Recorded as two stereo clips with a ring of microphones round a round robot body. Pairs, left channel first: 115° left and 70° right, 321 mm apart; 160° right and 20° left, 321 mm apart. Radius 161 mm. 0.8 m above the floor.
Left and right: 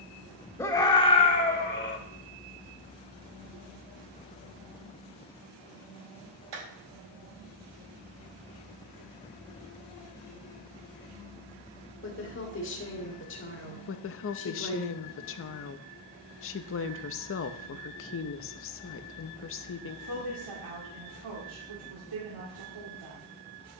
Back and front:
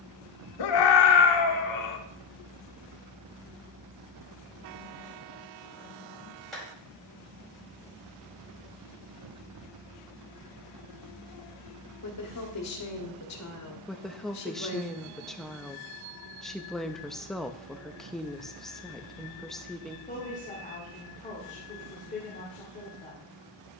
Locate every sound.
0.6 s a scream: 165° right, 1.8 m; by 2.0 s 170° left, 1.7 m
6.5 s a clap: 70° right, 4.5 m
12.0 s a woman speaking: 165° left, 1.9 m
13.9 s a woman speaking: 115° left, 0.6 m
20.1 s a woman speaking: 90° right, 2 m